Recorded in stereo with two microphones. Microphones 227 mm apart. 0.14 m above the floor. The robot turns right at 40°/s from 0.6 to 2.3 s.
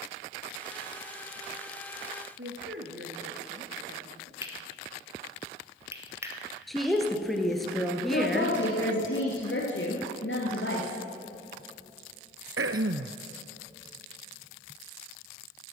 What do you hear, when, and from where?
2.4 s a woman speaking: 60° right (ahead or behind), 2 m
4.4 s cutlery clinking: 10° right (ahead or behind), 2 m
6.7 s a woman speaking: centre (ahead or behind), 1.9 m
8.1 s a woman speaking: 60° left (ahead or behind), 2 m
12.6 s throat clearing: 75° right (ahead or behind), 0.6 m